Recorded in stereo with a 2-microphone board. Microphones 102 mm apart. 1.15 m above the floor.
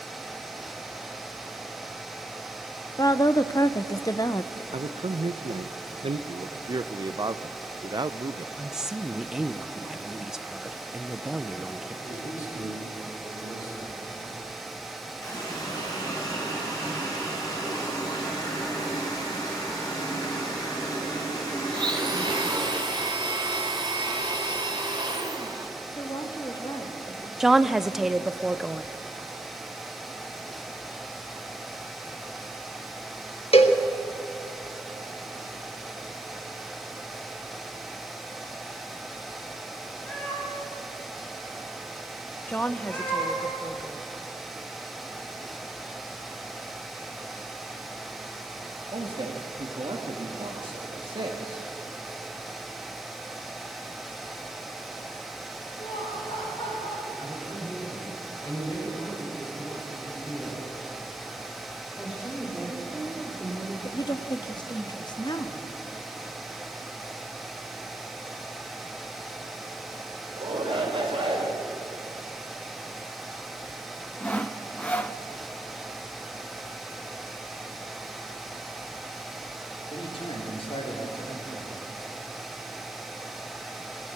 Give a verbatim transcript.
Although the purpose is developed. I would turn movement into what appear to be above us, without movement. I'm seeing the anger of my enemy's heart and rebellion on Kipling. John hesitated before going. John hesitated before going. Also, he collected these ones six. You don't think he's dangerous now?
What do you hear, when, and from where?
3.0 s a woman speaking: 40° left (ahead or behind), 0.7 m
4.7 s a man speaking: 70° right (ahead or behind), 0.7 m
6.3 s a man speaking: 40° right (ahead or behind), 0.7 m
8.6 s a woman speaking: 5° right (ahead or behind), 0.8 m
12.0 s a man speaking: 30° left (ahead or behind), 6.5 m
15.2 s a running tap: 35° left (ahead or behind), 7.5 m
21.7 s a blender: 50° right (ahead or behind), 2 m
25.9 s a woman speaking: 45° left (ahead or behind), 1.9 m
27.4 s a woman speaking: 5° right (ahead or behind), 0.5 m
33.5 s a cowbell: 85° left, 1.4 m
40.1 s a cat meowing: 10° left (ahead or behind), 6.5 m
42.5 s a woman speaking: 15° left (ahead or behind), 0.8 m
48.9 s a man speaking: 50° right (ahead or behind), 1.8 m
55.8 s laughter: 70° left (ahead or behind), 5 m
57.2 s a man speaking: 35° left (ahead or behind), 9.5 m
62.0 s a woman speaking: 5° right (ahead or behind), 3 m
63.8 s a woman speaking: 45° left (ahead or behind), 1.3 m
70.4 s a shout: 60° right (ahead or behind), 4.5 m
74.2 s sawing: 15° left (ahead or behind), 0.6 m
79.9 s a man speaking: 65° left (ahead or behind), 3.5 m